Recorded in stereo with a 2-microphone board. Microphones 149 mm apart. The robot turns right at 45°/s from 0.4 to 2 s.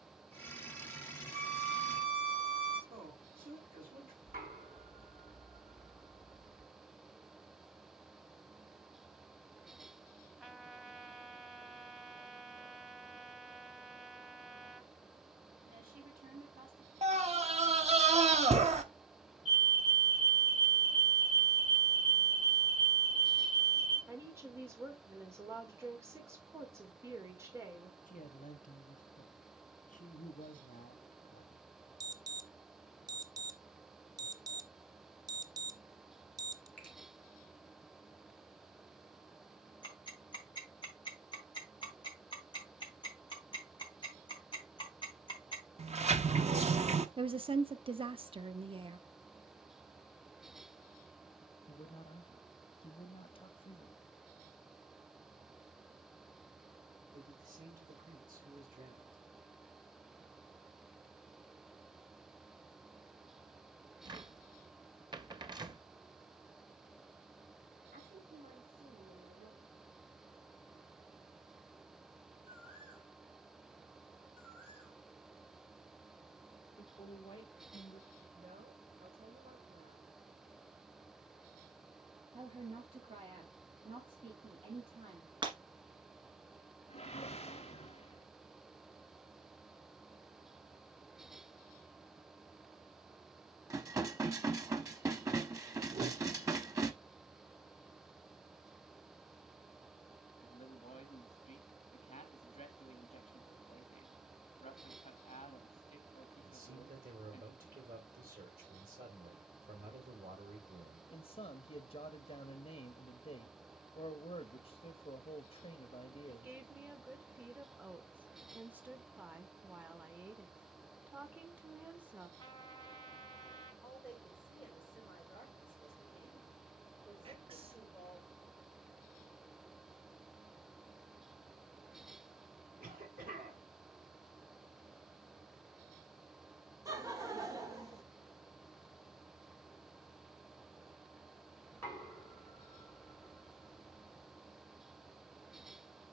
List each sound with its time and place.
1.3 s a violin: 140° right, 3 m; by 2.8 s 110° right, 3 m
2.9 s a man speaking: 80° right, 4.5 m
4.3 s knocking: 85° right, 5.5 m
10.4 s a trumpet: 5° right (ahead or behind), 0.8 m
15.7 s a woman speaking: 80° right, 5.5 m
17.0 s a scream: 45° right (ahead or behind), 1.2 m
19.4 s a fire alarm: 60° right (ahead or behind), 4 m
24.1 s a woman speaking: 20° right (ahead or behind), 2 m
28.1 s a man speaking: 60° left (ahead or behind), 1.0 m
32.0 s an alarm: 25° right (ahead or behind), 0.7 m
36.8 s a finger snap: 5° left (ahead or behind), 2 m
39.8 s ticking: 30° left (ahead or behind), 2.5 m
45.8 s a sliding door: 45° right (ahead or behind), 0.6 m
47.2 s a woman speaking: 35° right (ahead or behind), 0.5 m
51.7 s a man speaking: 35° left (ahead or behind), 0.6 m
57.1 s a man speaking: 70° right (ahead or behind), 2.5 m
64.0 s a cupboard door: 30° right (ahead or behind), 0.7 m
67.9 s a woman speaking: 80° right, 4 m
72.5 s a bird: 15° right (ahead or behind), 2.5 m
76.8 s a woman speaking: 30° left (ahead or behind), 1.9 m
78.3 s a woman speaking: 55° right (ahead or behind), 3.5 m
82.3 s a woman speaking: 50° right (ahead or behind), 2 m
85.4 s breaking glass: 35° right (ahead or behind), 2 m
86.9 s a whoosh: 45° left (ahead or behind), 0.7 m
93.7 s dishes clattering: 20° right (ahead or behind), 0.8 m
95.9 s a whoosh: 70° right (ahead or behind), 2.5 m
100.4 s a man speaking: 50° left (ahead or behind), 1.3 m
106.4 s a man speaking: 75° right (ahead or behind), 3.5 m
111.1 s a man speaking: 45° left (ahead or behind), 0.6 m
116.3 s a woman speaking: 10° right (ahead or behind), 0.9 m
122.4 s a trumpet: 25° left (ahead or behind), 1.6 m
123.8 s a woman speaking: centre (ahead or behind), 3 m
127.2 s whispering: 40° right (ahead or behind), 0.6 m
132.8 s a cough: 75° right (ahead or behind), 3 m
136.8 s laughter: 25° right (ahead or behind), 1.8 m
141.7 s knocking: 15° left (ahead or behind), 2 m